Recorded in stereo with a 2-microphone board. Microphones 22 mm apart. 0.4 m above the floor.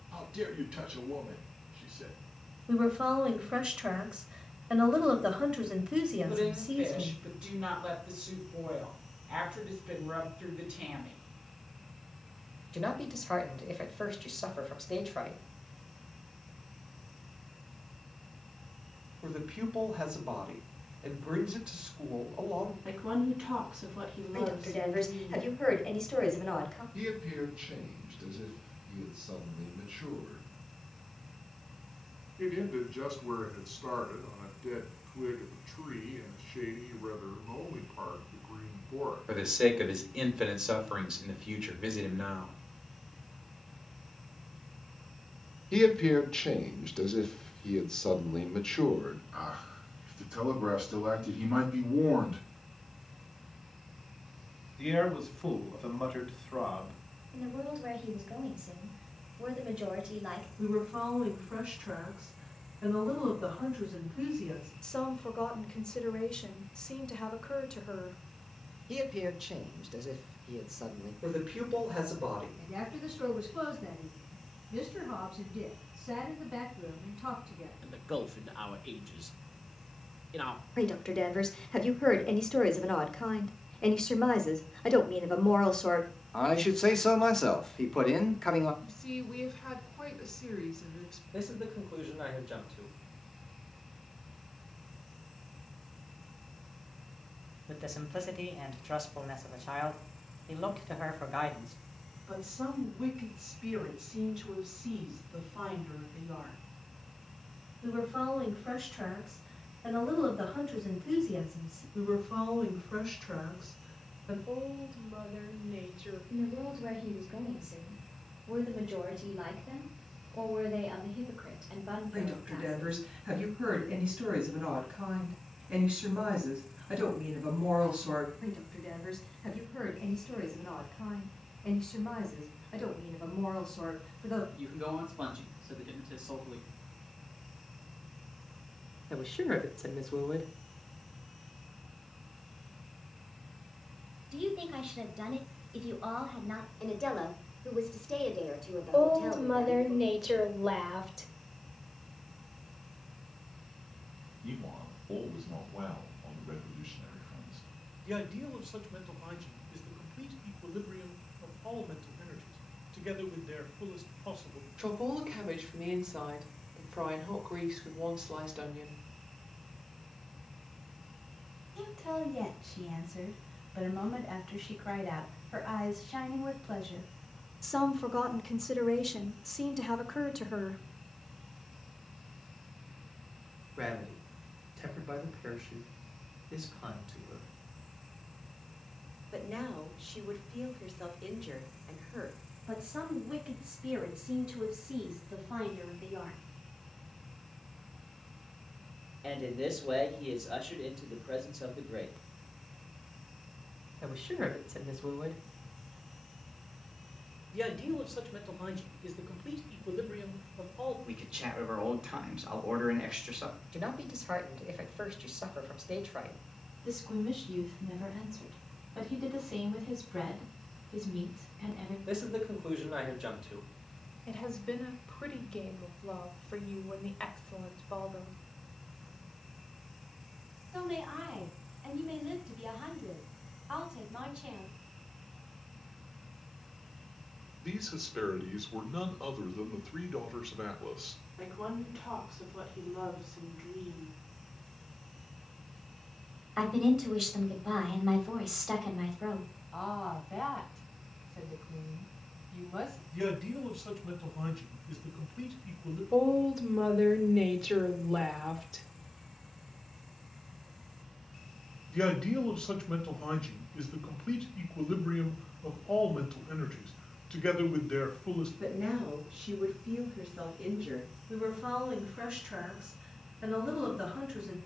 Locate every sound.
0.1 s a man speaking: 70° right (ahead or behind), 3 m
2.7 s a woman speaking: 55° right (ahead or behind), 1.5 m
6.3 s a woman speaking: 70° right (ahead or behind), 3.5 m
12.7 s a man speaking: centre (ahead or behind), 1.5 m
19.2 s a man speaking: 50° right (ahead or behind), 1.6 m
22.9 s a woman speaking: 60° right (ahead or behind), 4 m
24.3 s a woman speaking: 25° left (ahead or behind), 1.5 m
26.9 s a man speaking: 65° right (ahead or behind), 4 m
32.4 s a man speaking: centre (ahead or behind), 1.4 m
39.3 s a man speaking: 35° right (ahead or behind), 1.5 m
45.7 s a man speaking: 25° left (ahead or behind), 0.8 m
49.3 s a man speaking: 60° right (ahead or behind), 4 m
54.8 s a man speaking: 5° left (ahead or behind), 1.5 m
57.3 s a woman speaking: 50° right (ahead or behind), 2 m
60.6 s a woman speaking: 65° right (ahead or behind), 3 m
64.8 s a woman speaking: 35° left (ahead or behind), 0.9 m
68.9 s a man speaking: 25° right (ahead or behind), 0.9 m
71.2 s a man speaking: 60° right (ahead or behind), 4 m
72.6 s a woman speaking: 55° right (ahead or behind), 3.5 m
77.8 s a man speaking: 10° right (ahead or behind), 0.8 m
80.8 s a woman speaking: 30° left (ahead or behind), 0.9 m
86.3 s a man speaking: 20° left (ahead or behind), 0.8 m
88.8 s a woman speaking: 15° left (ahead or behind), 1.5 m
91.3 s a man speaking: 35° right (ahead or behind), 1.6 m
97.7 s a man speaking: 20° right (ahead or behind), 1.3 m
102.3 s a woman speaking: 40° right (ahead or behind), 3.5 m
107.8 s a woman speaking: 15° right (ahead or behind), 2.5 m
111.9 s a woman speaking: 25° right (ahead or behind), 3 m
114.5 s a woman speaking: 50° right (ahead or behind), 2 m
116.3 s a woman speaking: 40° right (ahead or behind), 1.7 m
122.1 s a woman speaking: 75° right (ahead or behind), 3.5 m
128.4 s a woman speaking: 15° left (ahead or behind), 1.4 m
134.5 s a man speaking: 60° right (ahead or behind), 2.5 m
139.1 s a man speaking: 10° left (ahead or behind), 0.8 m
144.3 s a woman speaking: 50° right (ahead or behind), 1.7 m
146.8 s a woman speaking: 10° left (ahead or behind), 1.4 m
148.9 s a woman speaking: 5° right (ahead or behind), 1.0 m
154.4 s a man speaking: 40° right (ahead or behind), 1.6 m
158.0 s a man speaking: 30° right (ahead or behind), 1.5 m
164.8 s a woman speaking: 40° right (ahead or behind), 1.5 m
171.8 s a woman speaking: 15° right (ahead or behind), 3 m
177.6 s a woman speaking: 5° right (ahead or behind), 0.8 m
183.8 s a man speaking: 20° right (ahead or behind), 1.3 m
189.3 s a woman speaking: 15° right (ahead or behind), 1.3 m
192.7 s a woman speaking: 60° right (ahead or behind), 3 m
199.2 s a man speaking: 25° right (ahead or behind), 1.5 m
204.0 s a man speaking: 40° right (ahead or behind), 1.4 m
207.5 s a man speaking: centre (ahead or behind), 1.3 m
211.1 s a man speaking: 45° right (ahead or behind), 1.6 m
213.7 s a man speaking: 45° right (ahead or behind), 1.5 m
216.8 s a woman speaking: 30° right (ahead or behind), 3 m
222.1 s a man speaking: 40° right (ahead or behind), 1.8 m
224.3 s a woman speaking: 25° left (ahead or behind), 1.0 m
230.7 s a woman speaking: 50° right (ahead or behind), 2.5 m
237.6 s a man speaking: 10° right (ahead or behind), 1.1 m
241.4 s a woman speaking: 25° right (ahead or behind), 3 m
246.6 s a woman speaking: 25° right (ahead or behind), 2 m
249.7 s a woman speaking: 15° right (ahead or behind), 2.5 m
253.1 s a man speaking: 15° right (ahead or behind), 2 m
256.1 s a woman speaking: 10° right (ahead or behind), 1.2 m
261.9 s a man speaking: 25° left (ahead or behind), 1.0 m
268.6 s a woman speaking: 65° right (ahead or behind), 4 m
271.3 s a woman speaking: 60° right (ahead or behind), 4.5 m